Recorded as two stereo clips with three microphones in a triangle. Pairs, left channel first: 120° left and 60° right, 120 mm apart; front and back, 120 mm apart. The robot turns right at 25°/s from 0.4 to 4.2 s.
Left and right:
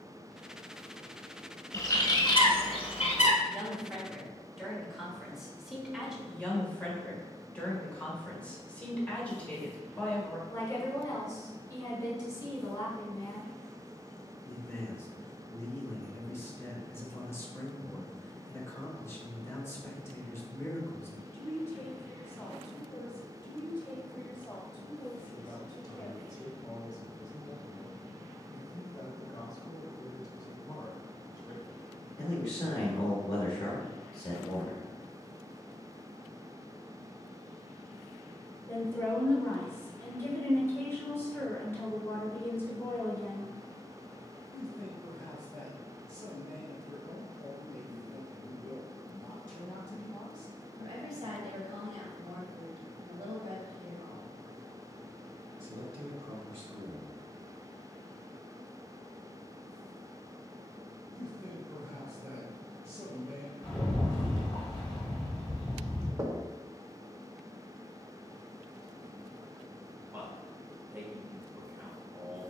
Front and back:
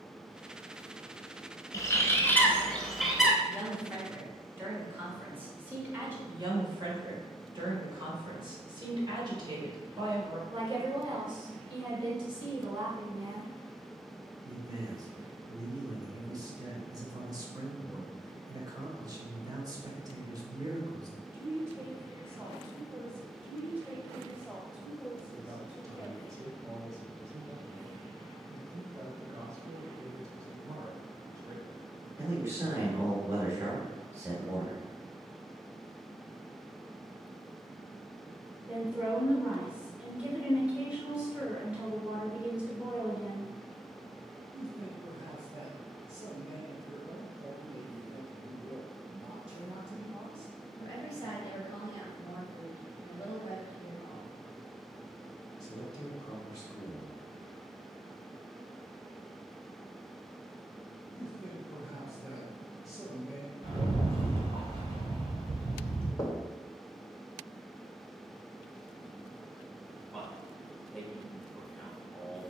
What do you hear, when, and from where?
1.7 s a bird: 55° left, 0.7 m; by 3.3 s 95° left, 0.7 m
3.4 s a woman speaking: 160° right, 1.2 m; by 6.2 s 140° right, 1.2 m
6.3 s a woman speaking: 170° right, 1.5 m
10.5 s a woman speaking: 165° left, 1.5 m
14.4 s a man speaking: 165° left, 0.9 m
21.3 s a woman speaking: 145° left, 1.2 m
23.4 s a woman speaking: 90° left, 1.3 m
25.3 s a man speaking: 140° left, 1.1 m
32.2 s a man speaking: 130° left, 0.9 m
38.7 s a woman speaking: 120° left, 1.3 m
44.5 s a man speaking: 170° right, 1.5 m
50.8 s a woman speaking: 50° right, 1.8 m
55.6 s a man speaking: 45° right, 1.1 m
61.1 s a man speaking: 95° right, 1.0 m
63.6 s a rattle: 165° left, 1.0 m
66.2 s knocking: 25° right, 0.5 m
70.1 s a man speaking: 75° right, 0.8 m